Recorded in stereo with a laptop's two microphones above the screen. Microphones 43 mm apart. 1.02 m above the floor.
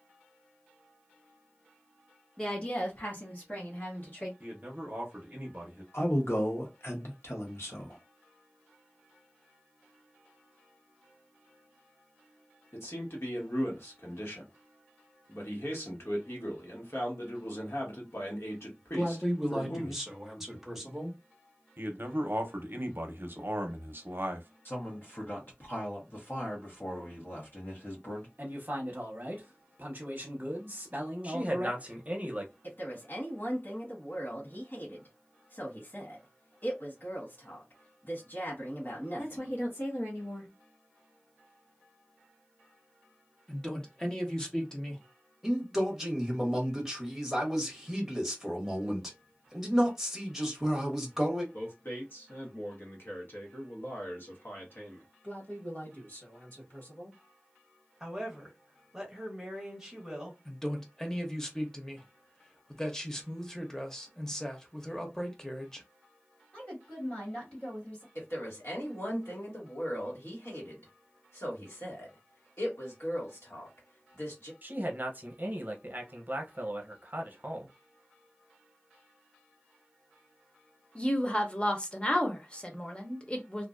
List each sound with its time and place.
2.4 s a woman speaking: 15° left (ahead or behind), 0.5 m; by 4.3 s 45° left (ahead or behind), 1.4 m
4.4 s a man speaking: 40° right (ahead or behind), 0.6 m
5.9 s a man speaking: 80° left, 0.9 m
12.7 s a man speaking: 65° left (ahead or behind), 1.2 m
18.9 s a man speaking: 5° right (ahead or behind), 0.9 m
21.8 s a man speaking: 60° right (ahead or behind), 0.6 m
24.6 s a man speaking: 55° left (ahead or behind), 0.9 m
28.4 s a man speaking: 45° right (ahead or behind), 0.7 m
31.2 s a man speaking: 35° right (ahead or behind), 0.6 m
32.6 s a woman speaking: 50° left (ahead or behind), 1.1 m
39.2 s a woman speaking: 60° left (ahead or behind), 0.8 m
43.5 s a man speaking: 15° left (ahead or behind), 0.7 m
45.4 s a man speaking: 5° right (ahead or behind), 0.9 m
51.5 s a man speaking: 55° left (ahead or behind), 0.8 m
55.2 s a man speaking: 60° left (ahead or behind), 1.2 m
58.0 s a woman speaking: 5° right (ahead or behind), 1.0 m
60.5 s a man speaking: 10° left (ahead or behind), 0.7 m
66.5 s a woman speaking: 40° left (ahead or behind), 1.4 m
68.2 s a woman speaking: 80° left, 1.4 m
74.6 s a man speaking: 45° right (ahead or behind), 0.7 m
81.0 s a woman speaking: 25° left (ahead or behind), 0.7 m